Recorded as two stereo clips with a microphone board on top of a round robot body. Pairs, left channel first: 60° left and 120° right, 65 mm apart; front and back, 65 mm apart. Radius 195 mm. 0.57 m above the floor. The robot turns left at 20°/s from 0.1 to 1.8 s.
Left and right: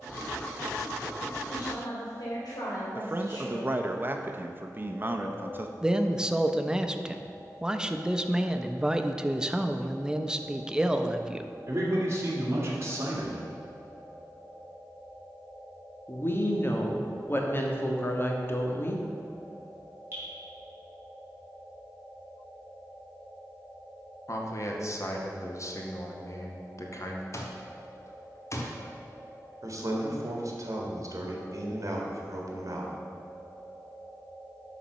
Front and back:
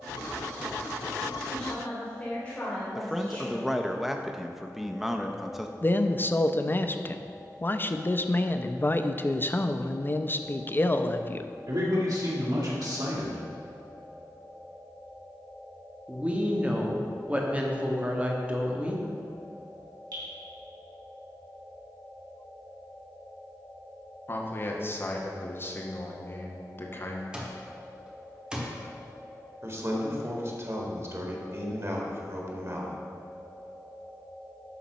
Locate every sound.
1.5 s a woman speaking: 75° left, 3 m; by 3.8 s 65° left, 3 m
3.0 s a man speaking: 95° right, 0.8 m
5.8 s a man speaking: 45° right, 0.7 m
11.7 s a man speaking: 165° right, 2.5 m
16.1 s a woman speaking: 110° left, 1.4 m
20.1 s dripping: 175° right, 3 m
24.3 s a man speaking: 45° left, 1.5 m
27.3 s an alarm clock: 105° left, 1.2 m
29.6 s a man speaking: 145° right, 2.0 m